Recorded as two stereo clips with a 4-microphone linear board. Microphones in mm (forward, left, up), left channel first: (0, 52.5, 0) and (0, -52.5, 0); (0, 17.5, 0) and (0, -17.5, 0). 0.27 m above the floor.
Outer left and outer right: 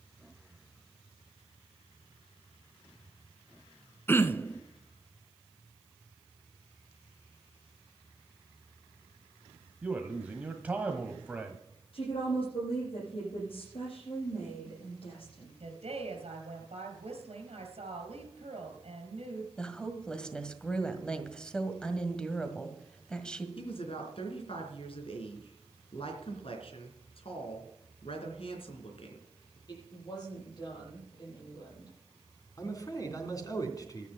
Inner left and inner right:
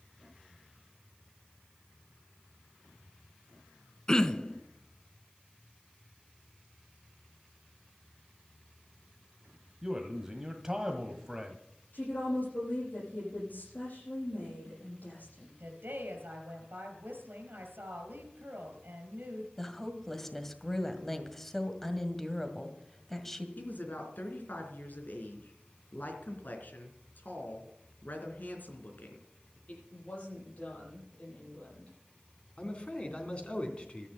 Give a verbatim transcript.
You are losing your time, old friend. She could almost believe that he had been specially made and destined. Today, as I went by whistling, I saw a leaf curled and knew. The hopelessness grew at length so unendurable that she... He was about thirty-five years of age, light complexion, tall, rather handsome looking. It wasn't done in England. I'm afraid I must owe it to you.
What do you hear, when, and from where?
4.1 s throat clearing: 20° left (ahead or behind), 0.8 m
9.8 s a man speaking: 15° right (ahead or behind), 1.3 m
11.9 s a woman speaking: 60° left (ahead or behind), 9 m
15.6 s a woman speaking: 65° right (ahead or behind), 4.5 m
19.6 s a woman speaking: 10° left (ahead or behind), 1.7 m
23.6 s a woman speaking: 60° left (ahead or behind), 3.5 m
29.7 s a woman speaking: 40° left (ahead or behind), 8.5 m
32.6 s a man speaking: 35° left (ahead or behind), 3 m